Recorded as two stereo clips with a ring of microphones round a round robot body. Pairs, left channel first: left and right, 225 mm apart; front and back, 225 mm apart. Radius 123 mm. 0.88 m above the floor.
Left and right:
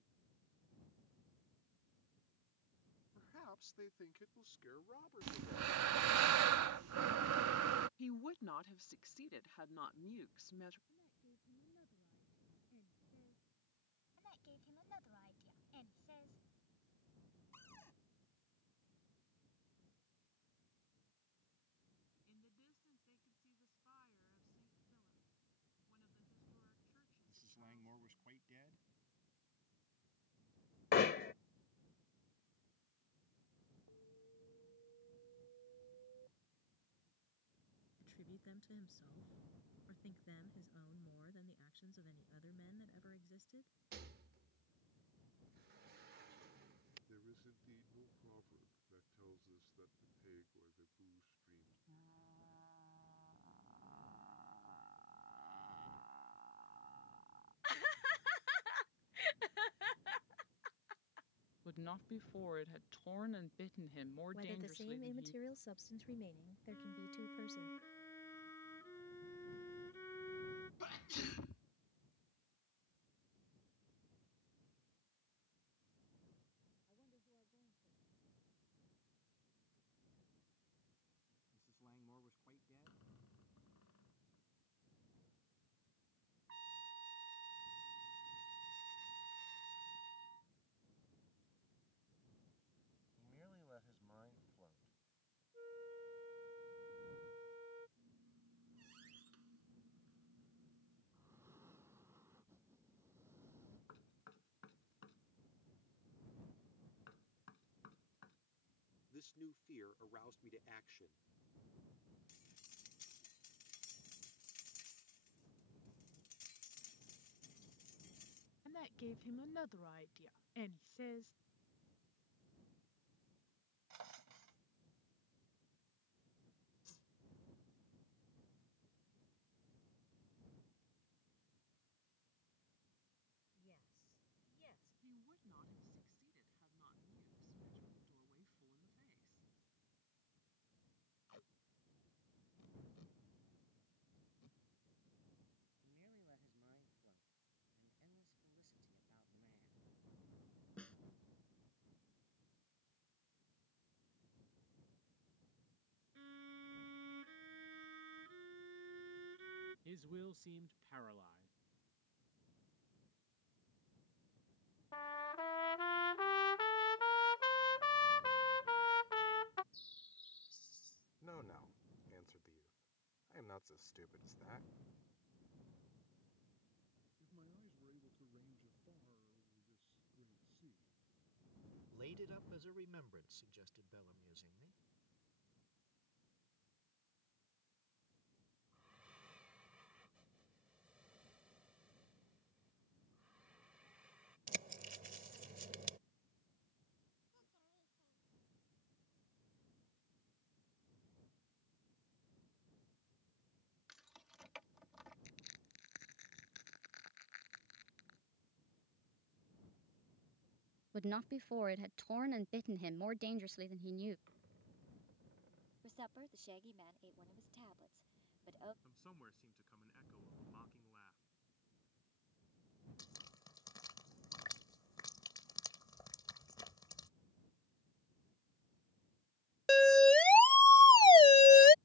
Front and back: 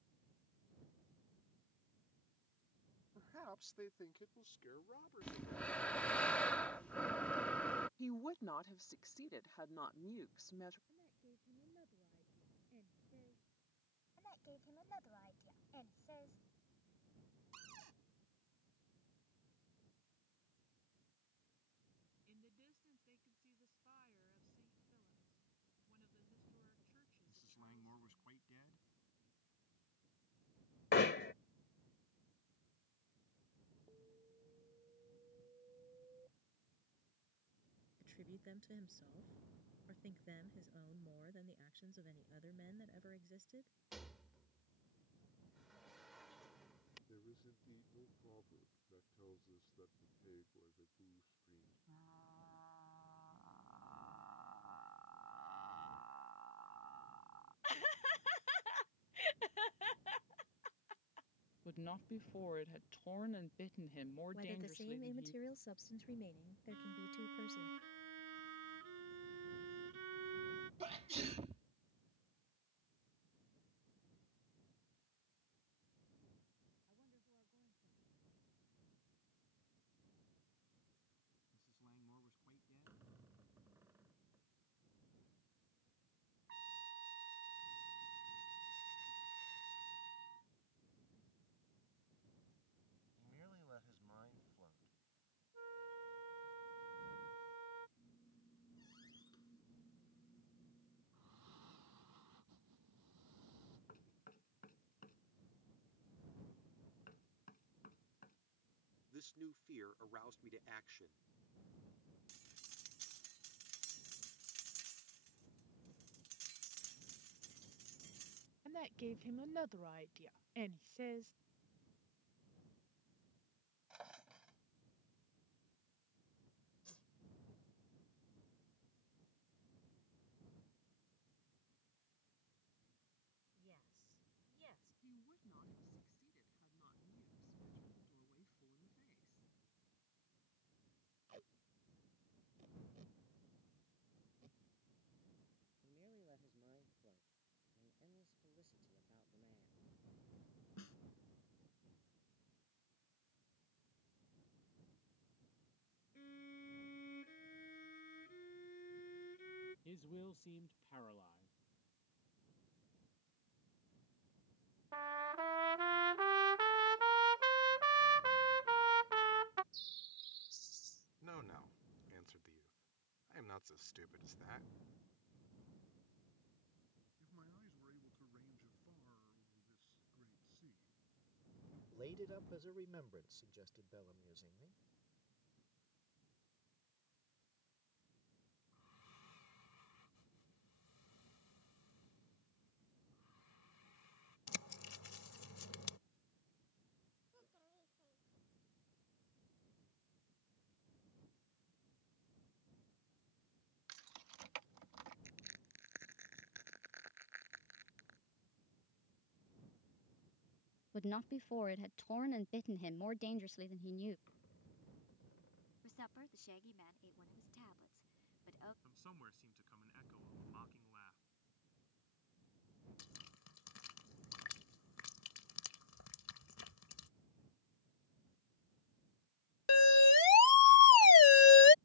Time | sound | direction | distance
3.1 | a man speaking | 110° left | ?
5.2 | breathing | 85° right | ?
8.0 | a woman speaking | 75° left | ?
10.9 | a woman speaking | 125° left | ?
14.2 | a woman speaking | 80° left | ?
17.5 | a cupboard door | 170° left | ?
22.3 | a woman speaking | 130° left | ?
27.3 | a man speaking | 35° right | ?
30.9 | hammering | 45° left | ?
33.9 | an alarm | 100° right | ?
38.0 | a woman speaking | 125° left | ?
43.9 | a rattle | 90° right | ?
47.1 | a man speaking | 75° right | ?
51.9 | frying | 150° right | ?
57.6 | laughter | 55° left | ?
61.6 | a woman speaking | 55° left | ?
64.3 | a woman speaking | 45° left | ?
66.7 | a violin | 170° left | ?
70.8 | a sneeze | 115° left | ?
76.9 | a woman speaking | 165° left | ?
81.5 | a man speaking | 10° left | ?
82.9 | a squeak | 100° left | ?
86.5 | a trumpet | 130° right | ?
93.2 | a man speaking | straight behind | ?
95.5 | a flute | 155° right | ?
98.0 | a squeak | 75° right | ?
101.1 | breathing | 170° right | ?
103.9 | knocking | 55° left | ?
109.1 | a man speaking | 145° left | ?
112.3 | cutlery clinking | 150° left | ?
118.7 | a woman speaking | 125° left | ?
123.9 | a drawer | 95° right | ?
126.8 | a whoosh | 85° left | ?
133.6 | a woman speaking | 145° left | ?
135.0 | a woman speaking | 50° right | ?
141.3 | tape being pulled | 125° left | ?
145.8 | a man speaking | 110° right | ?
150.8 | a snare drum | 5° left | ?
156.2 | a violin | 60° right | ?
159.8 | a man speaking | 65° right | ?
164.9 | a trumpet | 135° left | ?
169.7 | a bird | 175° left | ?
171.2 | a man speaking | 170° left | ?
177.2 | a man speaking | 160° right | ?
181.9 | a man speaking | 105° right | ?
188.7 | breathing | 5° right | ?
194.5 | a bird | 35° right | ?
197.3 | a child speaking | 95° left | ?
203.9 | keys jangling | straight behind | ?
205.2 | crushing | 100° left | ?
210.9 | a woman speaking | 50° right | ?
214.3 | a squeak | 50° right | ?
215.8 | a woman speaking | 25° right | ?
218.8 | a man speaking | straight behind | ?
223.0 | dripping | 15° left | ?
229.7 | a siren | straight ahead | ?